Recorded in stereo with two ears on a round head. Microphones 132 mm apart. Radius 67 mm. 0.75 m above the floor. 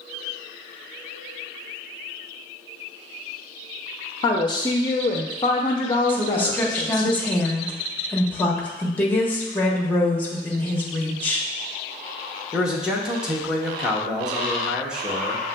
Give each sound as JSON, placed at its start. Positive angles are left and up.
{"t": 4.2, "sound": "a woman speaking", "side_deg": 30, "distance_m": 0.5}
{"t": 6.1, "sound": "a woman speaking", "side_deg": 15, "distance_m": 1.0}
{"t": 12.5, "sound": "a man speaking", "side_deg": -5, "distance_m": 0.8}